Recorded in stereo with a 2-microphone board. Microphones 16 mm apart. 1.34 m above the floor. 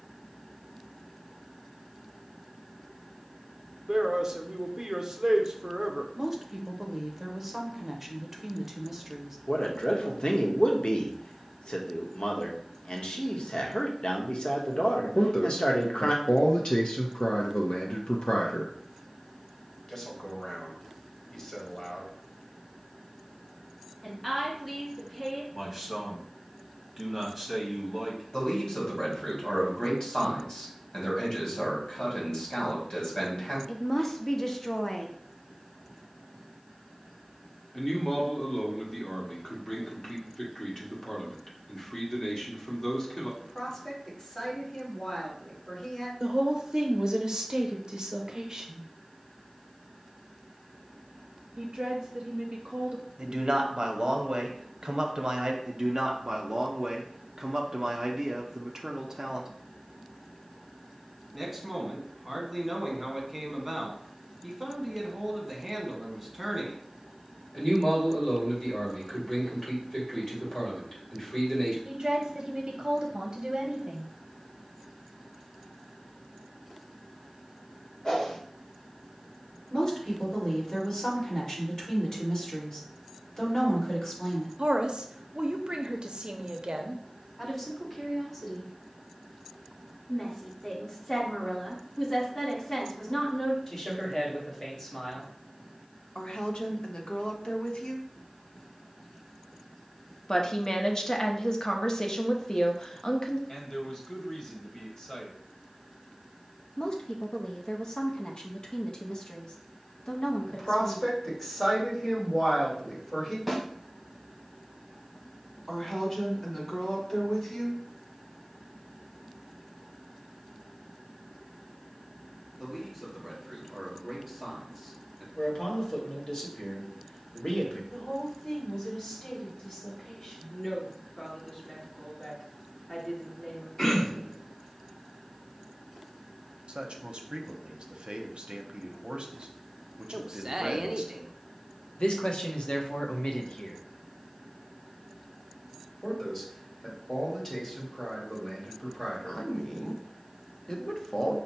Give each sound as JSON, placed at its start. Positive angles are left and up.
{"t": 3.9, "sound": "a man speaking", "side_deg": -30, "distance_m": 0.7}
{"t": 6.1, "sound": "a woman speaking", "side_deg": -15, "distance_m": 0.9}
{"t": 9.5, "sound": "a man speaking", "side_deg": 65, "distance_m": 0.9}
{"t": 15.2, "sound": "a man speaking", "side_deg": 80, "distance_m": 0.6}
{"t": 19.9, "sound": "a man speaking", "side_deg": 35, "distance_m": 1.3}
{"t": 24.0, "sound": "a woman speaking", "side_deg": 0, "distance_m": 2.5}
{"t": 25.5, "sound": "a man speaking", "side_deg": 0, "distance_m": 1.8}
{"t": 28.3, "sound": "a man speaking", "side_deg": 35, "distance_m": 2.0}
{"t": 33.7, "sound": "a woman speaking", "side_deg": 20, "distance_m": 0.7}
{"t": 37.7, "sound": "a man speaking", "side_deg": 25, "distance_m": 1.6}
{"t": 43.4, "sound": "a woman speaking", "side_deg": 35, "distance_m": 1.6}
{"t": 46.2, "sound": "a woman speaking", "side_deg": -30, "distance_m": 0.8}
{"t": 51.6, "sound": "a woman speaking", "side_deg": -60, "distance_m": 0.6}
{"t": 53.2, "sound": "a man speaking", "side_deg": -40, "distance_m": 0.9}
{"t": 55.6, "sound": "a man speaking", "side_deg": -30, "distance_m": 0.5}
{"t": 61.3, "sound": "a man speaking", "side_deg": -10, "distance_m": 1.4}
{"t": 67.5, "sound": "a man speaking", "side_deg": 25, "distance_m": 2.5}
{"t": 71.8, "sound": "a woman speaking", "side_deg": -40, "distance_m": 0.7}
{"t": 78.0, "sound": "a whoosh", "side_deg": 35, "distance_m": 2.0}
{"t": 79.7, "sound": "a woman speaking", "side_deg": 30, "distance_m": 2.0}
{"t": 84.6, "sound": "a woman speaking", "side_deg": -55, "distance_m": 0.6}
{"t": 87.4, "sound": "a woman speaking", "side_deg": 10, "distance_m": 2.5}
{"t": 90.1, "sound": "a woman speaking", "side_deg": 20, "distance_m": 1.5}
{"t": 93.7, "sound": "a man speaking", "side_deg": 25, "distance_m": 1.4}
{"t": 96.2, "sound": "a woman speaking", "side_deg": 65, "distance_m": 0.8}
{"t": 100.3, "sound": "a woman speaking", "side_deg": 40, "distance_m": 0.7}
{"t": 103.5, "sound": "a man speaking", "side_deg": 45, "distance_m": 1.2}
{"t": 106.8, "sound": "a woman speaking", "side_deg": 55, "distance_m": 0.6}
{"t": 110.5, "sound": "a woman speaking", "side_deg": 10, "distance_m": 1.9}
{"t": 113.5, "sound": "a snare drum", "side_deg": -5, "distance_m": 1.5}
{"t": 115.7, "sound": "a woman speaking", "side_deg": 25, "distance_m": 2.5}
{"t": 122.6, "sound": "a man speaking", "side_deg": -5, "distance_m": 2.5}
{"t": 125.3, "sound": "a man speaking", "side_deg": 40, "distance_m": 1.7}
{"t": 127.9, "sound": "a woman speaking", "side_deg": 35, "distance_m": 2.0}
{"t": 130.5, "sound": "a woman speaking", "side_deg": 35, "distance_m": 2.5}
{"t": 133.8, "sound": "throat clearing", "side_deg": 20, "distance_m": 1.4}
{"t": 136.7, "sound": "a man speaking", "side_deg": -65, "distance_m": 0.7}
{"t": 140.1, "sound": "a man speaking", "side_deg": -30, "distance_m": 0.6}
{"t": 142.0, "sound": "a man speaking", "side_deg": 65, "distance_m": 0.7}
{"t": 146.0, "sound": "a man speaking", "side_deg": 15, "distance_m": 1.8}
{"t": 149.3, "sound": "a man speaking", "side_deg": 35, "distance_m": 0.8}